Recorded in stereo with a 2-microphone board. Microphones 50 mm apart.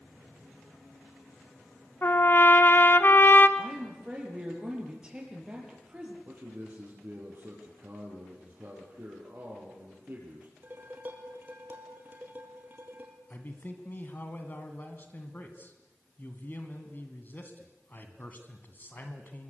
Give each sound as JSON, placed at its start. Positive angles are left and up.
{"t": 2.0, "sound": "a trumpet", "side_deg": 45, "distance_m": 1.1}
{"t": 3.6, "sound": "a woman speaking", "side_deg": -20, "distance_m": 6.5}
{"t": 6.2, "sound": "a man speaking", "side_deg": -45, "distance_m": 5.5}
{"t": 10.6, "sound": "dishes clattering", "side_deg": -40, "distance_m": 3.5}
{"t": 13.3, "sound": "a man speaking", "side_deg": 40, "distance_m": 2.0}